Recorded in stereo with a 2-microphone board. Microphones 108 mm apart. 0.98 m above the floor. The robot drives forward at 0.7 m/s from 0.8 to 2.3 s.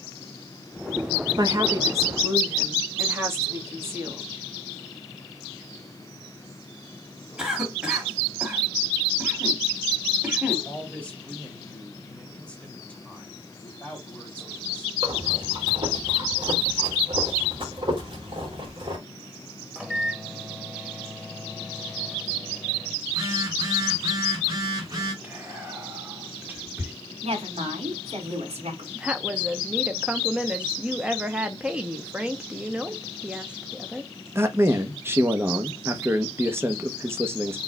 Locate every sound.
1.4 s a woman speaking: 40° right (ahead or behind), 1.0 m; by 4.3 s 25° right (ahead or behind), 1.5 m
7.4 s a cough: 10° right (ahead or behind), 3 m
10.7 s a man speaking: 10° left (ahead or behind), 2.5 m
15.0 s breathing: 50° right (ahead or behind), 2 m
19.8 s a microwave: 10° right (ahead or behind), 1.1 m
23.1 s a phone buzzing: 35° right (ahead or behind), 2.5 m
25.2 s whispering: 15° right (ahead or behind), 3 m
27.2 s a woman speaking: 85° right, 2.5 m
28.9 s a woman speaking: 10° right (ahead or behind), 0.7 m
34.4 s a man speaking: 20° right (ahead or behind), 0.8 m